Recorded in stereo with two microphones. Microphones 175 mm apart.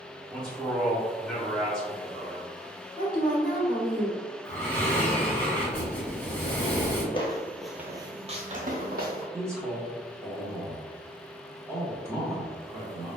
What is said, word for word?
Once for all, never ask me about it. What do I know about you? Please hold. Oh, gone.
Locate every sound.
0.3 s a man speaking: 5° left (ahead or behind), 1.2 m
3.0 s a woman speaking: 30° right (ahead or behind), 1.4 m
4.5 s breathing: 10° left (ahead or behind), 1.0 m
7.1 s footsteps: 35° left (ahead or behind), 0.7 m; by 9.2 s 65° right (ahead or behind), 1.2 m
9.3 s a man speaking: 15° right (ahead or behind), 1.1 m